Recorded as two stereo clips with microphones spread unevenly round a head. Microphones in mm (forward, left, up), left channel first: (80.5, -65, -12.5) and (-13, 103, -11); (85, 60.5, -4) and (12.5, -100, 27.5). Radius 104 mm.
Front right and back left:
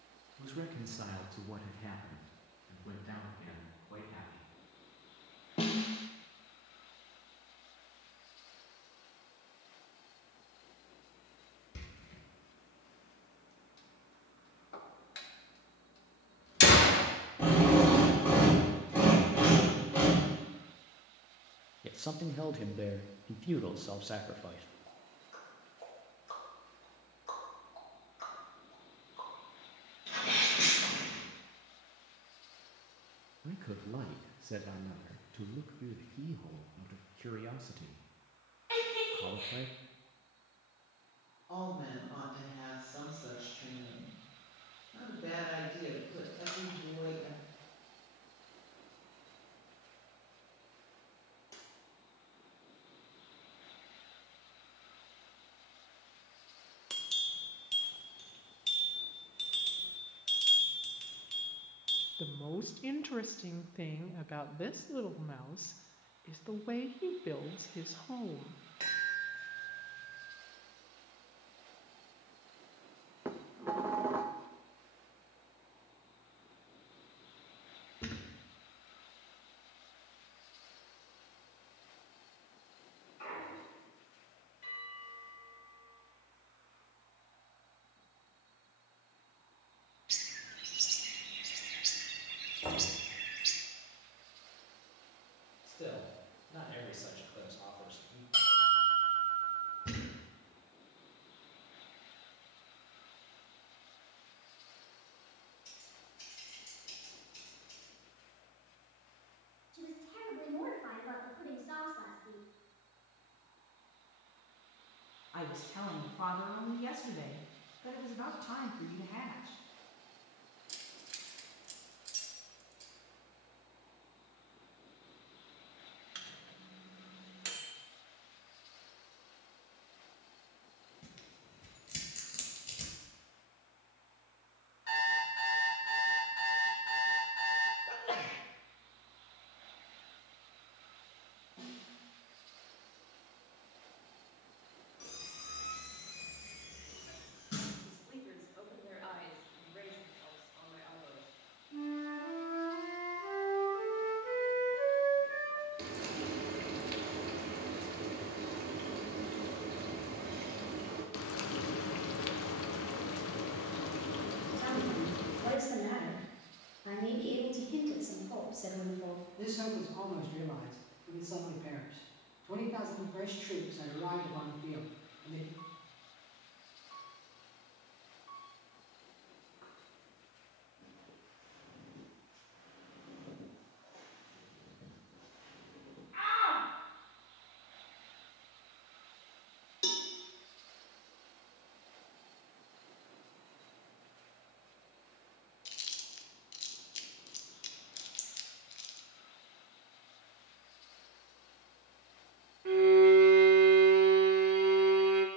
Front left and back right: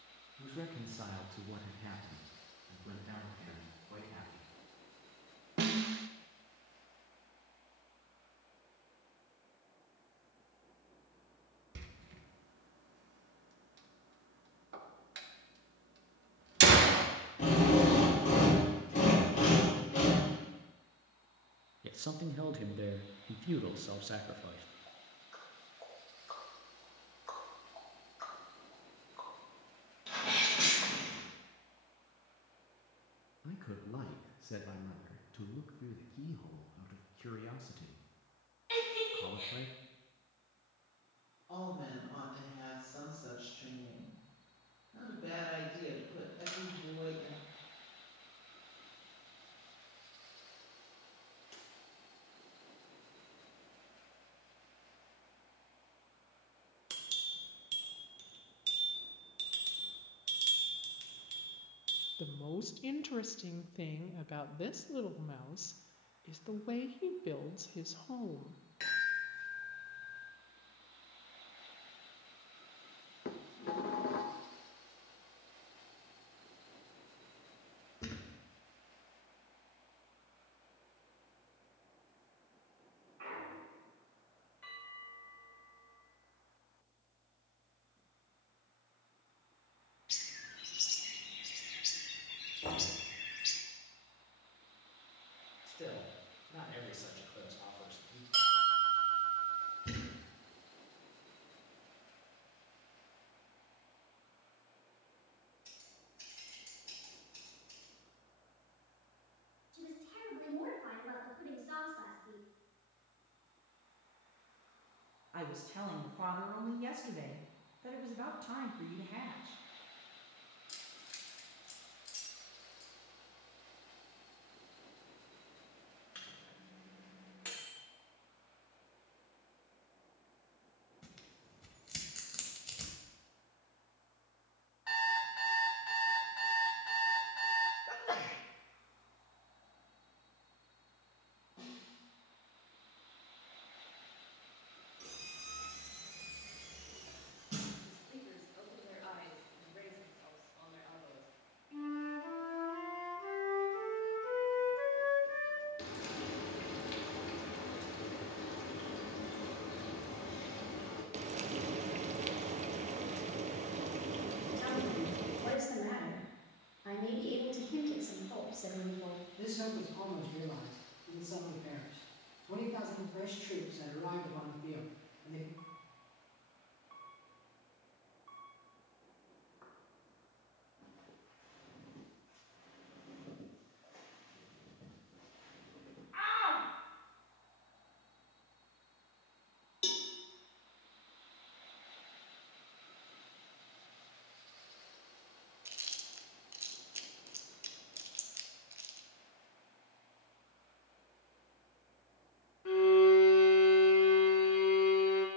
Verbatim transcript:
He was reconciled to what had happened and went down again quite happy. Yet something held him there in futile self-sacrifice. I could like, said my mother, to look through the keyhole out of curiosity. Colifight? All men ought to have some such training. Not a bad idea to put every boy in... The most interesting thing about this little mouse is the way he builds his home. Still, not every such eclipse offers the... She was terribly mortified about the pudding sauce last week. I was telling Father only yesterday that it was about time for you to hatch. The sleepers opened their eyes and raised themselves on their elbows. Hi, honey. What is the matter? I may be able to hint at some hope, said Wingfold. This hope is almost realized, but it suddenly perished. Twenty thousand fresh troops had arrived upon the field, and they could... Ow!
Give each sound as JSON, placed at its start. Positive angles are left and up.
{"t": 0.4, "sound": "a man speaking", "azimuth_deg": 140, "distance_m": 1.1}
{"t": 5.6, "sound": "a snare drum", "azimuth_deg": -120, "distance_m": 0.5}
{"t": 11.8, "sound": "a door slam", "azimuth_deg": -100, "distance_m": 0.9}
{"t": 17.4, "sound": "a drill", "azimuth_deg": 20, "distance_m": 3.0}
{"t": 21.8, "sound": "a man speaking", "azimuth_deg": -155, "distance_m": 0.6}
{"t": 24.9, "sound": "ticking", "azimuth_deg": -5, "distance_m": 2.5}
{"t": 30.1, "sound": "a sneeze", "azimuth_deg": -25, "distance_m": 4.0}
{"t": 33.4, "sound": "a man speaking", "azimuth_deg": 75, "distance_m": 0.6}
{"t": 38.7, "sound": "a giggle", "azimuth_deg": 15, "distance_m": 4.0}
{"t": 41.5, "sound": "a woman speaking", "azimuth_deg": 10, "distance_m": 4.0}
{"t": 46.4, "sound": "a splash", "azimuth_deg": -125, "distance_m": 1.8}
{"t": 51.5, "sound": "a dropped coin", "azimuth_deg": 10, "distance_m": 2.5}
{"t": 56.9, "sound": "a bell", "azimuth_deg": -150, "distance_m": 0.7}
{"t": 62.2, "sound": "a woman speaking", "azimuth_deg": 20, "distance_m": 0.5}
{"t": 68.8, "sound": "a chime", "azimuth_deg": 50, "distance_m": 2.0}
{"t": 73.2, "sound": "dishes clattering", "azimuth_deg": 45, "distance_m": 0.7}
{"t": 78.0, "sound": "a thud", "azimuth_deg": -5, "distance_m": 0.9}
{"t": 83.2, "sound": "a clunk", "azimuth_deg": -110, "distance_m": 2.5}
{"t": 84.6, "sound": "a bell", "azimuth_deg": -15, "distance_m": 4.0}
{"t": 90.1, "sound": "a bird", "azimuth_deg": 85, "distance_m": 0.7}
{"t": 92.6, "sound": "knocking", "azimuth_deg": 10, "distance_m": 3.5}
{"t": 95.7, "sound": "a man speaking", "azimuth_deg": -10, "distance_m": 4.0}
{"t": 98.3, "sound": "a bell", "azimuth_deg": -130, "distance_m": 2.5}
{"t": 99.8, "sound": "a thud", "azimuth_deg": -155, "distance_m": 2.5}
{"t": 105.7, "sound": "scissors", "azimuth_deg": -35, "distance_m": 4.5}
{"t": 109.7, "sound": "a woman speaking", "azimuth_deg": -125, "distance_m": 3.5}
{"t": 115.3, "sound": "a woman speaking", "azimuth_deg": -75, "distance_m": 1.1}
{"t": 120.7, "sound": "keys jangling", "azimuth_deg": 100, "distance_m": 1.6}
{"t": 126.2, "sound": "a microwave", "azimuth_deg": 150, "distance_m": 1.1}
{"t": 131.0, "sound": "tearing paper", "azimuth_deg": -35, "distance_m": 1.4}
{"t": 134.9, "sound": "an alarm clock", "azimuth_deg": -35, "distance_m": 2.5}
{"t": 137.9, "sound": "a sneeze", "azimuth_deg": 0, "distance_m": 1.0}
{"t": 141.6, "sound": "a snare drum", "azimuth_deg": 0, "distance_m": 4.5}
{"t": 145.0, "sound": "a squeak", "azimuth_deg": -80, "distance_m": 0.9}
{"t": 147.8, "sound": "a woman speaking", "azimuth_deg": 20, "distance_m": 3.5}
{"t": 151.7, "sound": "a flute", "azimuth_deg": -30, "distance_m": 3.0}
{"t": 155.8, "sound": "frying", "azimuth_deg": 90, "distance_m": 1.4}
{"t": 161.1, "sound": "frying", "azimuth_deg": -60, "distance_m": 0.5}
{"t": 164.6, "sound": "a woman speaking", "azimuth_deg": -5, "distance_m": 4.0}
{"t": 169.4, "sound": "a man speaking", "azimuth_deg": 20, "distance_m": 3.0}
{"t": 175.6, "sound": "a camera shutter", "azimuth_deg": -100, "distance_m": 1.4}
{"t": 179.6, "sound": "footsteps", "azimuth_deg": -35, "distance_m": 3.0}
{"t": 186.1, "sound": "a shout", "azimuth_deg": -15, "distance_m": 4.0}
{"t": 189.8, "sound": "a cowbell", "azimuth_deg": 15, "distance_m": 1.4}
{"t": 195.7, "sound": "chewing", "azimuth_deg": -35, "distance_m": 0.7}
{"t": 202.7, "sound": "a violin", "azimuth_deg": 85, "distance_m": 0.9}